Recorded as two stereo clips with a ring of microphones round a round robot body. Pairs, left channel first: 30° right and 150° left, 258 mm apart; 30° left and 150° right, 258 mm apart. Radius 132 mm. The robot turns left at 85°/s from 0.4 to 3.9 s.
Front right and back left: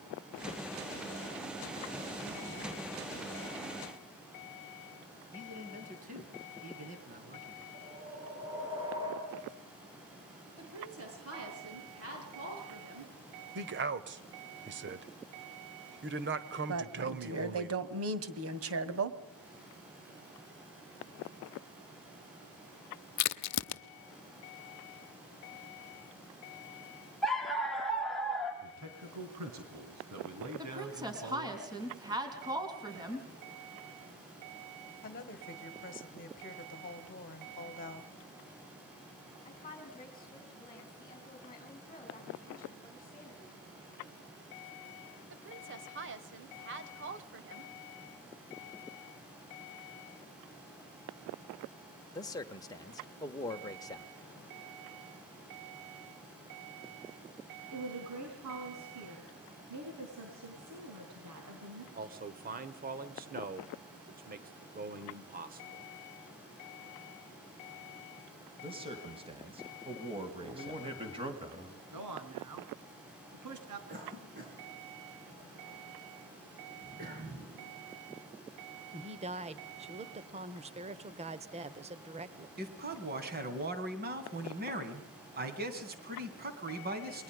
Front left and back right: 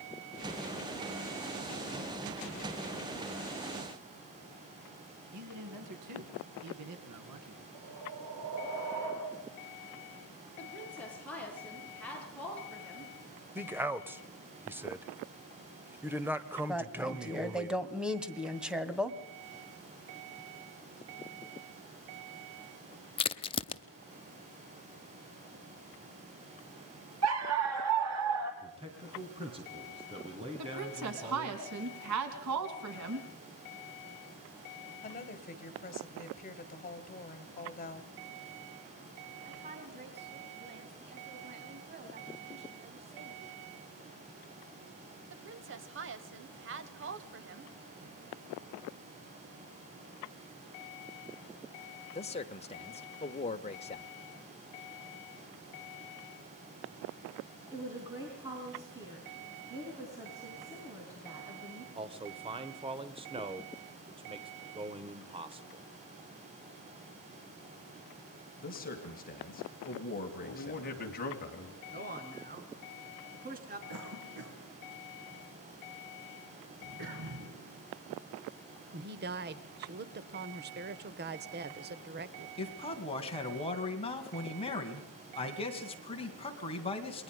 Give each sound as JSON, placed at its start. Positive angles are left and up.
{"t": 5.3, "sound": "a man speaking", "azimuth_deg": -150, "distance_m": 3.5}
{"t": 7.7, "sound": "a whoosh", "azimuth_deg": -140, "distance_m": 8.5}
{"t": 10.6, "sound": "a woman speaking", "azimuth_deg": 115, "distance_m": 8.0}
{"t": 13.6, "sound": "a man speaking", "azimuth_deg": 130, "distance_m": 1.5}
{"t": 16.7, "sound": "a woman speaking", "azimuth_deg": 125, "distance_m": 2.0}
{"t": 23.2, "sound": "a crack", "azimuth_deg": -40, "distance_m": 0.8}
{"t": 27.2, "sound": "a dog barking", "azimuth_deg": -120, "distance_m": 3.0}
{"t": 28.6, "sound": "a man speaking", "azimuth_deg": 140, "distance_m": 3.0}
{"t": 30.6, "sound": "a woman speaking", "azimuth_deg": -135, "distance_m": 3.5}
{"t": 35.0, "sound": "a woman speaking", "azimuth_deg": -5, "distance_m": 1.7}
{"t": 39.5, "sound": "a woman speaking", "azimuth_deg": -100, "distance_m": 3.5}
{"t": 45.3, "sound": "a woman speaking", "azimuth_deg": 180, "distance_m": 1.8}
{"t": 52.1, "sound": "a man speaking", "azimuth_deg": 20, "distance_m": 1.2}
{"t": 57.7, "sound": "a woman speaking", "azimuth_deg": 135, "distance_m": 5.0}
{"t": 62.0, "sound": "a man speaking", "azimuth_deg": 160, "distance_m": 1.3}
{"t": 68.6, "sound": "a man speaking", "azimuth_deg": 85, "distance_m": 2.5}
{"t": 70.4, "sound": "a man speaking", "azimuth_deg": 80, "distance_m": 3.5}
{"t": 71.9, "sound": "a man speaking", "azimuth_deg": 155, "distance_m": 3.5}
{"t": 73.9, "sound": "a cough", "azimuth_deg": -155, "distance_m": 3.5}
{"t": 78.9, "sound": "a woman speaking", "azimuth_deg": -160, "distance_m": 1.2}
{"t": 82.6, "sound": "a man speaking", "azimuth_deg": 100, "distance_m": 3.0}